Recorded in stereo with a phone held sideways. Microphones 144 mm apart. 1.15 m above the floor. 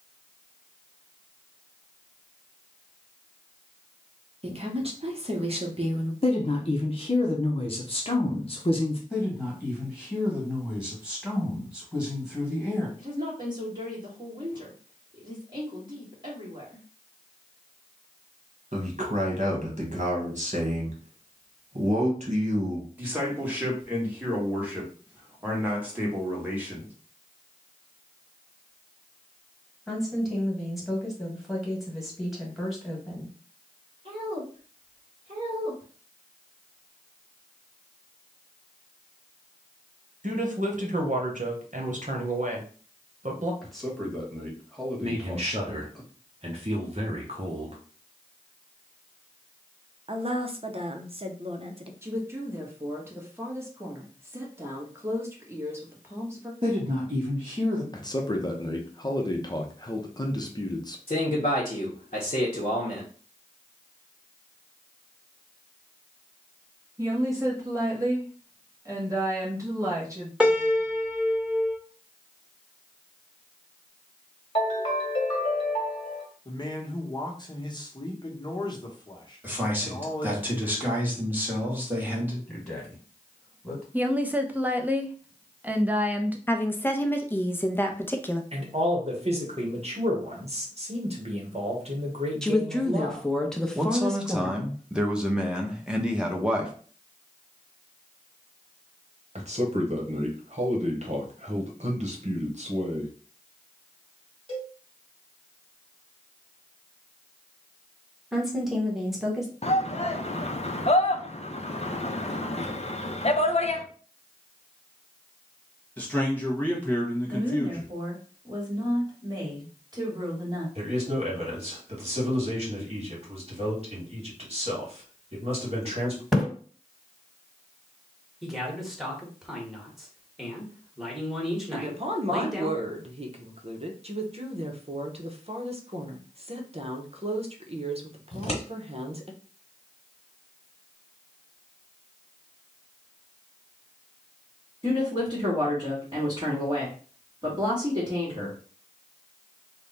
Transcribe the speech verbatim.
Think how much nicer we shall be when they did not even hear the noise of stones whizzing. They did not even hear the noise of stones whizzing through the air. It has not been so dirty the whole winter. It is ankle deep everywhere. So he cried out at the guards, saying, "Woe to you! Discipleship and hero worship are not stable relations." Constantine Levine spoke as though the floodgates of his speech had burst open. Help! Help! Judith lifted her water jug and was turning away. But Bl- At supper that night, Holiday made him shudder and feel very cold. Alas, madame, said Lord Antony. She withdrew, therefore, to the farthest corner, sat down, closed her ears with the palms of her... They did not even hear them. At supper that night, Holiday Talk held undisputed... Saying goodbye to you, I say it to all men. He only said politely, and I am delighted. The man who walks in his sleep ignores the flesh. Suffice it that to disguise themselves they handed your daddy. What? He only said politely, and I am... Having set him at ease in that particular. And all of the physically mature ones seemed to be involved in the great... She withdrew, therefore, to the farthest corner. Once on a time, there was a man, and he had a wife. At supper that night, Holiday Talk held undisputed sway. Constantine Levine spoke as... The stranger reappeared in the confusion. The moon, therefore, was not made to rule the night. There is no evidence that the civilization of Egypt was developed in Egypt itself. It must have been transported. He gathered a stock of pine knots, and, lighting one each night, and upon my down... word, he concluded. She withdrew, therefore, to the farthest corner, sat down, closed her ears with the palms of her hands, and... Judith lifted her water jug and was turning away, but Blasi detained her.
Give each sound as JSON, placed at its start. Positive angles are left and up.
{"t": 4.4, "sound": "a woman speaking", "side_deg": -45, "distance_m": 0.9}
{"t": 6.2, "sound": "a woman speaking", "side_deg": 40, "distance_m": 0.6}
{"t": 9.1, "sound": "a woman speaking", "side_deg": 0, "distance_m": 1.9}
{"t": 13.0, "sound": "a woman speaking", "side_deg": -30, "distance_m": 1.6}
{"t": 18.7, "sound": "a man speaking", "side_deg": -55, "distance_m": 1.4}
{"t": 23.0, "sound": "a man speaking", "side_deg": -10, "distance_m": 1.6}
{"t": 29.9, "sound": "a woman speaking", "side_deg": 0, "distance_m": 1.8}
{"t": 34.0, "sound": "a woman speaking", "side_deg": -40, "distance_m": 1.7}
{"t": 40.2, "sound": "a woman speaking", "side_deg": -60, "distance_m": 1.1}
{"t": 43.6, "sound": "a man speaking", "side_deg": 0, "distance_m": 1.5}
{"t": 45.0, "sound": "a man speaking", "side_deg": -45, "distance_m": 0.8}
{"t": 50.1, "sound": "a woman speaking", "side_deg": -40, "distance_m": 0.6}
{"t": 52.0, "sound": "a woman speaking", "side_deg": -15, "distance_m": 1.3}
{"t": 56.6, "sound": "a woman speaking", "side_deg": -35, "distance_m": 1.1}
{"t": 57.9, "sound": "a man speaking", "side_deg": 30, "distance_m": 0.8}
{"t": 61.1, "sound": "a man speaking", "side_deg": 45, "distance_m": 0.9}
{"t": 67.0, "sound": "a woman speaking", "side_deg": -20, "distance_m": 1.1}
{"t": 70.4, "sound": "a piano", "side_deg": -5, "distance_m": 1.4}
{"t": 74.5, "sound": "a ringtone", "side_deg": 35, "distance_m": 1.4}
{"t": 76.5, "sound": "a man speaking", "side_deg": 30, "distance_m": 1.0}
{"t": 79.4, "sound": "a man speaking", "side_deg": -10, "distance_m": 1.5}
{"t": 82.5, "sound": "a man speaking", "side_deg": 5, "distance_m": 1.8}
{"t": 83.9, "sound": "a woman speaking", "side_deg": -10, "distance_m": 0.6}
{"t": 86.5, "sound": "a woman speaking", "side_deg": 15, "distance_m": 0.6}
{"t": 88.5, "sound": "a man speaking", "side_deg": -45, "distance_m": 1.2}
{"t": 92.4, "sound": "a woman speaking", "side_deg": 5, "distance_m": 0.8}
{"t": 93.8, "sound": "a man speaking", "side_deg": -5, "distance_m": 0.9}
{"t": 99.3, "sound": "a man speaking", "side_deg": -50, "distance_m": 1.1}
{"t": 104.5, "sound": "a cowbell", "side_deg": -40, "distance_m": 1.9}
{"t": 108.3, "sound": "a woman speaking", "side_deg": 0, "distance_m": 1.2}
{"t": 109.6, "sound": "a shout", "side_deg": 45, "distance_m": 0.6}
{"t": 116.0, "sound": "a man speaking", "side_deg": 10, "distance_m": 1.4}
{"t": 117.3, "sound": "a woman speaking", "side_deg": -25, "distance_m": 1.8}
{"t": 120.8, "sound": "a man speaking", "side_deg": -45, "distance_m": 1.7}
{"t": 126.3, "sound": "a splash", "side_deg": -5, "distance_m": 1.3}
{"t": 128.4, "sound": "a man speaking", "side_deg": 0, "distance_m": 1.3}
{"t": 131.7, "sound": "a woman speaking", "side_deg": -45, "distance_m": 0.7}
{"t": 134.0, "sound": "a woman speaking", "side_deg": -45, "distance_m": 0.8}
{"t": 138.3, "sound": "scissors", "side_deg": 45, "distance_m": 1.4}
{"t": 144.8, "sound": "a woman speaking", "side_deg": -35, "distance_m": 1.5}